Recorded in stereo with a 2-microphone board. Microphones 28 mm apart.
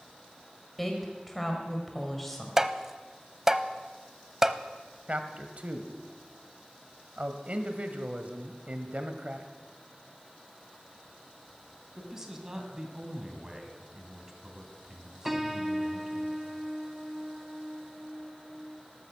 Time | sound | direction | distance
0.8 | a woman speaking | 5° left (ahead or behind) | 1.7 m
2.6 | tapping | 10° right (ahead or behind) | 0.6 m
5.1 | a man speaking | 45° right (ahead or behind) | 1.3 m
11.9 | a man speaking | 20° right (ahead or behind) | 2.5 m
15.2 | a piano | 10° right (ahead or behind) | 0.6 m